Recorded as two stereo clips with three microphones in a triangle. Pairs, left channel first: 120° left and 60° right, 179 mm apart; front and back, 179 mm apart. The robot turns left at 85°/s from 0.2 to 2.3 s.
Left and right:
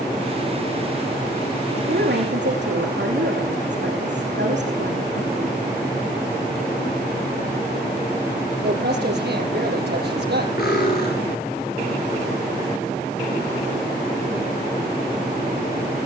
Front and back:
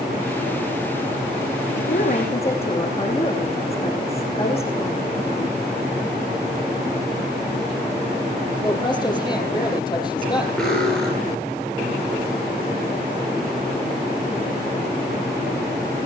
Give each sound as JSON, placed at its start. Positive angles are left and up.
{"t": 1.8, "sound": "a woman speaking", "azimuth_deg": -10, "distance_m": 8.5}
{"t": 8.6, "sound": "a woman speaking", "azimuth_deg": -65, "distance_m": 4.5}
{"t": 10.6, "sound": "cutlery clinking", "azimuth_deg": 85, "distance_m": 8.5}